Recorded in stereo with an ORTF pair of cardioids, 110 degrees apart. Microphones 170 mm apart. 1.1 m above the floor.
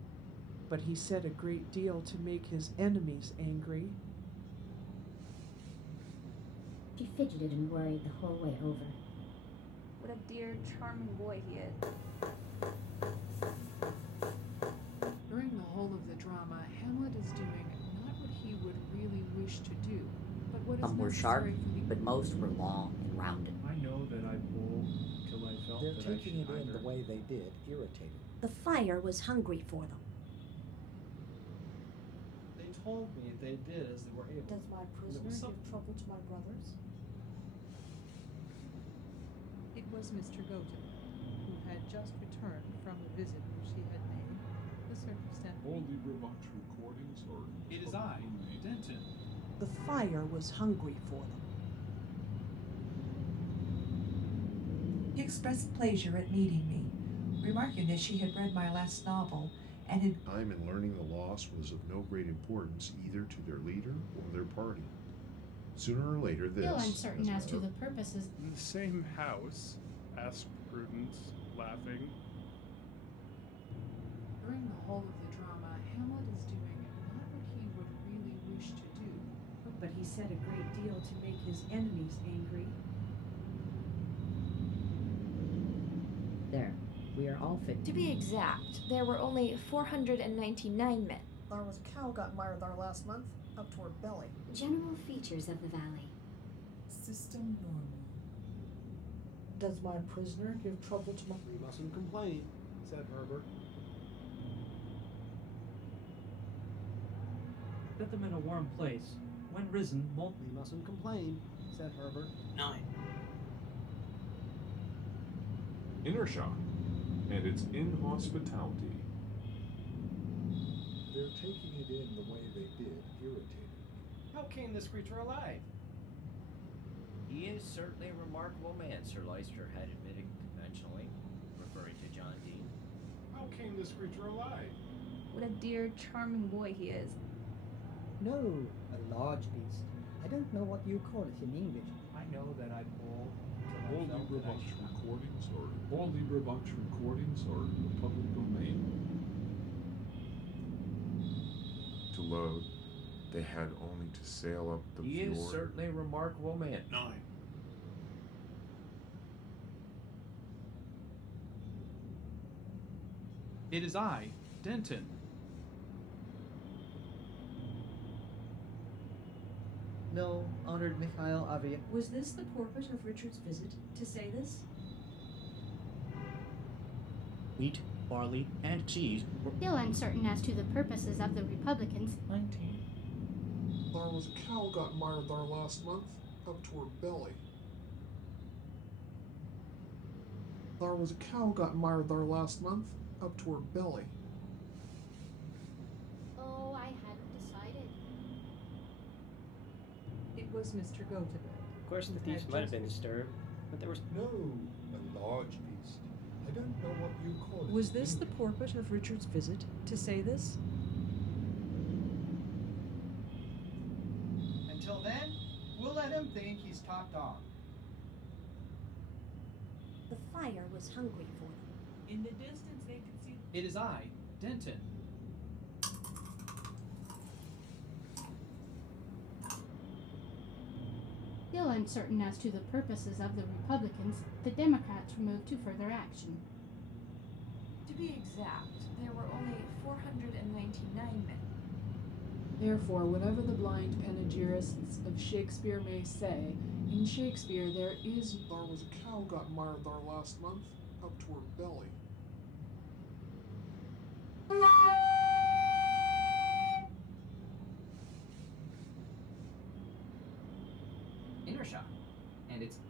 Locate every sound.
0.7 s a woman speaking: 25° right, 0.6 m
7.0 s a woman speaking: 60° left, 0.9 m
10.0 s a woman speaking: 15° right, 0.9 m
11.8 s dripping: 40° left, 1.1 m
15.3 s a woman speaking: 60° left, 0.7 m
20.8 s a man speaking: 15° left, 0.9 m
23.6 s a man speaking: 60° right, 1.6 m
25.8 s a man speaking: 35° right, 0.5 m
28.4 s a woman speaking: 65° right, 0.7 m
32.6 s a man speaking: 60° right, 1.5 m
34.5 s a woman speaking: 55° right, 1.5 m
39.8 s a woman speaking: 70° left, 0.7 m
45.6 s a man speaking: 25° right, 0.7 m
47.7 s a man speaking: 60° left, 1.5 m
49.6 s a woman speaking: 20° right, 0.6 m
55.2 s a woman speaking: 65° right, 2 m
60.3 s a man speaking: 60° right, 0.6 m
66.6 s a woman speaking: 45° left, 1.2 m
68.4 s a man speaking: 55° left, 0.6 m
74.4 s a woman speaking: 65° left, 1.5 m
79.8 s a woman speaking: 70° right, 2 m
86.5 s a man speaking: 60° left, 0.6 m
87.8 s a woman speaking: 50° left, 0.7 m
91.5 s a woman speaking: 15° right, 1.2 m
94.5 s a woman speaking: 60° left, 1.2 m
96.9 s a woman speaking: 55° right, 1.7 m
99.6 s a woman speaking: 50° right, 1.8 m
101.4 s a man speaking: 40° left, 1.0 m
108.0 s a man speaking: 70° right, 1.6 m
110.4 s a man speaking: 25° left, 0.7 m
112.5 s a man speaking: 70° left, 1.9 m
116.0 s a man speaking: 25° right, 1.1 m
121.1 s a man speaking: 65° right, 1.1 m
124.3 s a man speaking: 50° right, 1.3 m
127.3 s a man speaking: 45° left, 0.8 m
133.3 s a man speaking: 65° right, 1.9 m
135.3 s a woman speaking: 60° right, 0.7 m
138.2 s a man speaking: 45° left, 0.5 m
142.1 s a man speaking: 50° right, 1.9 m
143.9 s a man speaking: 45° left, 0.6 m
145.9 s a man speaking: 60° right, 1.0 m
152.1 s a man speaking: straight ahead, 0.6 m
155.0 s a man speaking: 25° right, 0.7 m
156.9 s a man speaking: 60° right, 1.6 m
163.7 s a man speaking: 5° right, 0.6 m
170.1 s a man speaking: 30° right, 0.8 m
171.9 s a woman speaking: 60° right, 2 m
177.6 s a man speaking: 30° right, 0.7 m
179.6 s a woman speaking: 5° left, 0.7 m
182.3 s a woman speaking: 40° right, 1.0 m
183.9 s a woman speaking: 50° right, 1.7 m
190.8 s a woman speaking: 70° right, 0.6 m
196.4 s a woman speaking: 35° right, 1.3 m
200.4 s a woman speaking: 10° right, 1.0 m
201.9 s a man speaking: 35° left, 0.8 m
204.1 s a man speaking: 55° right, 2.0 m
207.7 s a woman speaking: 55° right, 0.5 m
214.7 s a woman speaking: 50° right, 2.5 m
220.1 s a woman speaking: 45° right, 1.0 m
222.1 s a woman speaking: 45° right, 2 m
223.5 s a man speaking: 40° right, 1.7 m
225.8 s chewing: 50° right, 1.6 m
231.5 s a woman speaking: 45° left, 0.7 m
237.9 s a woman speaking: 65° left, 1.8 m
242.6 s a woman speaking: 25° left, 0.7 m
248.5 s a woman speaking: 45° right, 1.3 m
254.5 s a flute: 30° left, 0.9 m
261.5 s a man speaking: 60° right, 1.7 m